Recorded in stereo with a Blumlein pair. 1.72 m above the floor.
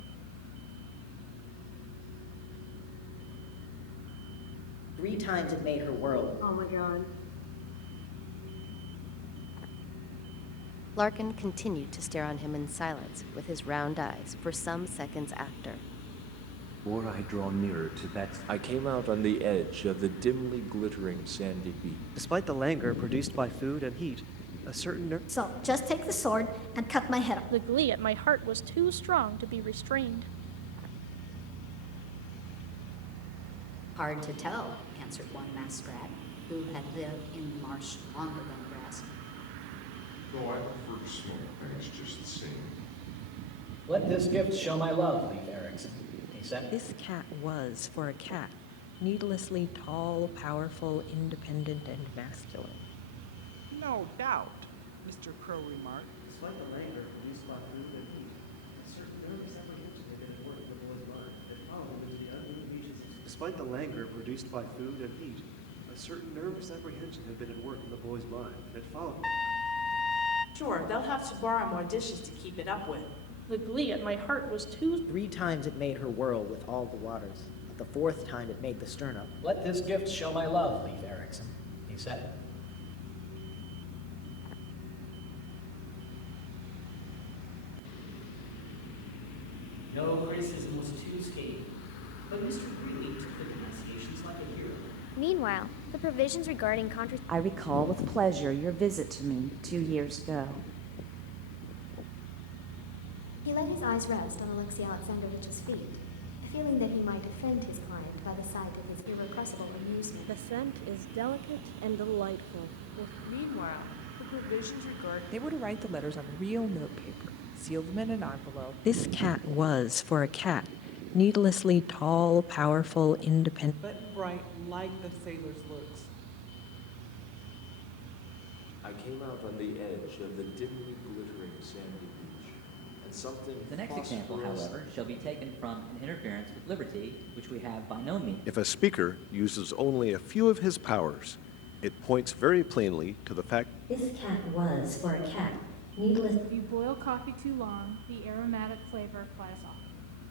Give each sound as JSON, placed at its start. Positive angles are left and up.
{"t": 5.0, "sound": "a man speaking", "azimuth_deg": 50, "distance_m": 4.5}
{"t": 6.4, "sound": "a woman speaking", "azimuth_deg": 65, "distance_m": 2.0}
{"t": 11.0, "sound": "a woman speaking", "azimuth_deg": 15, "distance_m": 0.8}
{"t": 16.9, "sound": "a man speaking", "azimuth_deg": -10, "distance_m": 1.8}
{"t": 18.5, "sound": "a man speaking", "azimuth_deg": -30, "distance_m": 1.8}
{"t": 22.2, "sound": "a man speaking", "azimuth_deg": -5, "distance_m": 1.1}
{"t": 25.3, "sound": "a woman speaking", "azimuth_deg": 10, "distance_m": 3.5}
{"t": 27.5, "sound": "a woman speaking", "azimuth_deg": -60, "distance_m": 0.6}
{"t": 34.0, "sound": "a woman speaking", "azimuth_deg": 10, "distance_m": 5.5}
{"t": 40.3, "sound": "a man speaking", "azimuth_deg": 50, "distance_m": 6.5}
{"t": 43.9, "sound": "a man speaking", "azimuth_deg": -5, "distance_m": 6.5}
{"t": 46.7, "sound": "a woman speaking", "azimuth_deg": 45, "distance_m": 0.9}
{"t": 53.7, "sound": "a woman speaking", "azimuth_deg": -65, "distance_m": 0.9}
{"t": 56.3, "sound": "a man speaking", "azimuth_deg": 65, "distance_m": 3.0}
{"t": 63.2, "sound": "a man speaking", "azimuth_deg": -25, "distance_m": 4.0}
{"t": 69.2, "sound": "a trumpet", "azimuth_deg": 10, "distance_m": 0.6}
{"t": 70.5, "sound": "a woman speaking", "azimuth_deg": 35, "distance_m": 5.5}
{"t": 73.5, "sound": "a woman speaking", "azimuth_deg": -5, "distance_m": 4.5}
{"t": 75.1, "sound": "a man speaking", "azimuth_deg": 30, "distance_m": 1.5}
{"t": 79.4, "sound": "a man speaking", "azimuth_deg": 20, "distance_m": 8.0}
{"t": 89.9, "sound": "a man speaking", "azimuth_deg": 65, "distance_m": 10.0}
{"t": 95.2, "sound": "a woman speaking", "azimuth_deg": 50, "distance_m": 0.8}
{"t": 97.3, "sound": "a woman speaking", "azimuth_deg": -20, "distance_m": 1.2}
{"t": 103.5, "sound": "a woman speaking", "azimuth_deg": 65, "distance_m": 2.5}
{"t": 110.3, "sound": "a woman speaking", "azimuth_deg": -60, "distance_m": 0.7}
{"t": 113.2, "sound": "a woman speaking", "azimuth_deg": 60, "distance_m": 1.8}
{"t": 115.3, "sound": "a woman speaking", "azimuth_deg": -5, "distance_m": 1.8}
{"t": 118.8, "sound": "a woman speaking", "azimuth_deg": 25, "distance_m": 0.6}
{"t": 123.8, "sound": "a woman speaking", "azimuth_deg": -15, "distance_m": 5.0}
{"t": 128.8, "sound": "a man speaking", "azimuth_deg": 35, "distance_m": 5.5}
{"t": 133.7, "sound": "a man speaking", "azimuth_deg": -30, "distance_m": 2.5}
{"t": 138.5, "sound": "a man speaking", "azimuth_deg": 40, "distance_m": 0.5}
{"t": 143.9, "sound": "a woman speaking", "azimuth_deg": 35, "distance_m": 7.0}
{"t": 146.4, "sound": "a woman speaking", "azimuth_deg": -60, "distance_m": 1.1}